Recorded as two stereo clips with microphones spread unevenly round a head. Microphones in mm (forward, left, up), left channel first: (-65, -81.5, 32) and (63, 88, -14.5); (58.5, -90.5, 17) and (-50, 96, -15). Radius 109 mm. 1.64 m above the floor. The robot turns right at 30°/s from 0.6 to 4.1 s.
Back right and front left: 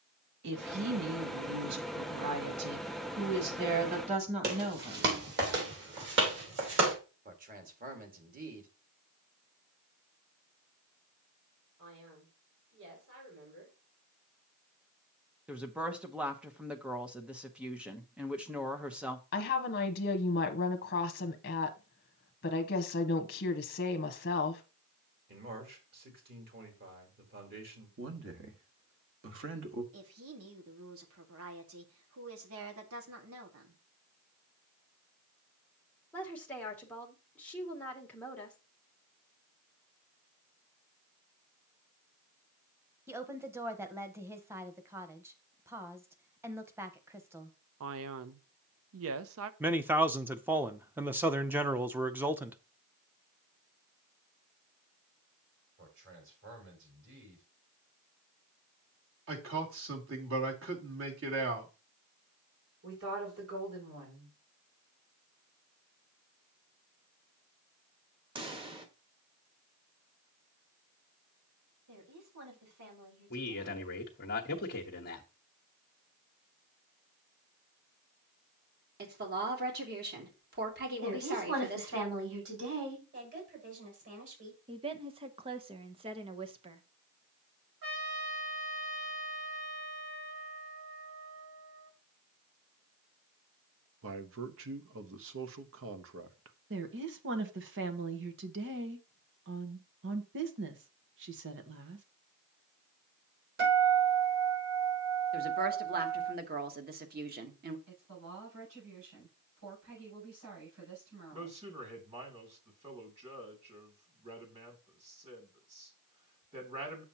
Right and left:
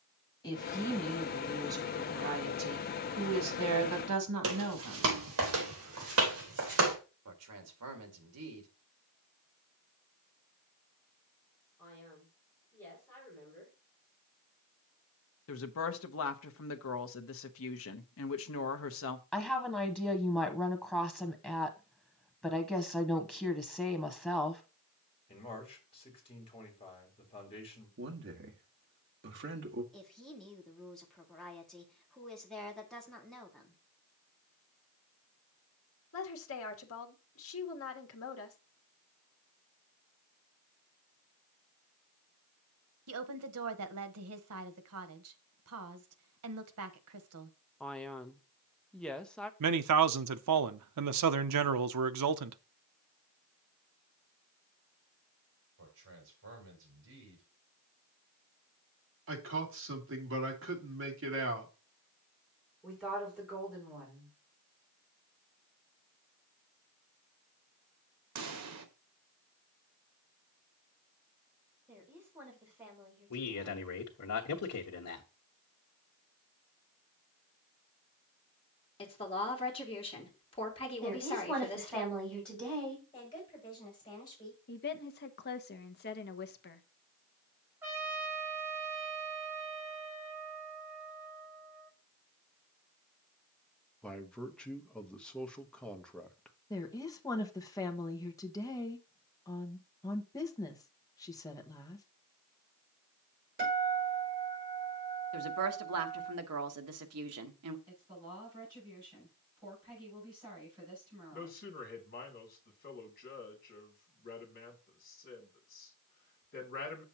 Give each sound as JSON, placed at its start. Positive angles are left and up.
{"t": 0.4, "sound": "a woman speaking", "azimuth_deg": 10, "distance_m": 2.0}
{"t": 4.4, "sound": "footsteps", "azimuth_deg": 100, "distance_m": 3.0}
{"t": 7.2, "sound": "a man speaking", "azimuth_deg": 105, "distance_m": 1.9}
{"t": 11.8, "sound": "a man speaking", "azimuth_deg": 20, "distance_m": 5.5}
{"t": 15.5, "sound": "a woman speaking", "azimuth_deg": -35, "distance_m": 0.9}
{"t": 19.3, "sound": "a woman speaking", "azimuth_deg": -140, "distance_m": 0.9}
{"t": 25.3, "sound": "a man speaking", "azimuth_deg": 5, "distance_m": 4.0}
{"t": 28.0, "sound": "a man speaking", "azimuth_deg": 85, "distance_m": 1.7}
{"t": 29.9, "sound": "a woman speaking", "azimuth_deg": 30, "distance_m": 1.9}
{"t": 36.1, "sound": "a woman speaking", "azimuth_deg": -50, "distance_m": 1.4}
{"t": 43.1, "sound": "a woman speaking", "azimuth_deg": 135, "distance_m": 1.1}
{"t": 47.8, "sound": "a man speaking", "azimuth_deg": 25, "distance_m": 0.6}
{"t": 49.6, "sound": "a man speaking", "azimuth_deg": 135, "distance_m": 0.5}
{"t": 55.8, "sound": "a man speaking", "azimuth_deg": 90, "distance_m": 5.5}
{"t": 59.3, "sound": "a man speaking", "azimuth_deg": 85, "distance_m": 2.5}
{"t": 62.8, "sound": "a woman speaking", "azimuth_deg": 30, "distance_m": 5.0}
{"t": 68.3, "sound": "a pop", "azimuth_deg": 120, "distance_m": 1.3}
{"t": 71.9, "sound": "a woman speaking", "azimuth_deg": 40, "distance_m": 4.0}
{"t": 73.3, "sound": "a man speaking", "azimuth_deg": -80, "distance_m": 1.1}
{"t": 79.0, "sound": "a woman speaking", "azimuth_deg": 5, "distance_m": 3.0}
{"t": 81.0, "sound": "a woman speaking", "azimuth_deg": 25, "distance_m": 6.0}
{"t": 83.1, "sound": "a woman speaking", "azimuth_deg": 15, "distance_m": 6.0}
{"t": 84.7, "sound": "a woman speaking", "azimuth_deg": -15, "distance_m": 1.0}
{"t": 87.8, "sound": "a trumpet", "azimuth_deg": 40, "distance_m": 5.5}
{"t": 94.0, "sound": "a man speaking", "azimuth_deg": 25, "distance_m": 1.0}
{"t": 96.7, "sound": "a woman speaking", "azimuth_deg": 15, "distance_m": 1.3}
{"t": 103.6, "sound": "a guitar", "azimuth_deg": 65, "distance_m": 5.5}
{"t": 105.3, "sound": "a woman speaking", "azimuth_deg": 100, "distance_m": 1.2}
{"t": 107.9, "sound": "a woman speaking", "azimuth_deg": 50, "distance_m": 7.5}
{"t": 111.3, "sound": "a man speaking", "azimuth_deg": -10, "distance_m": 3.0}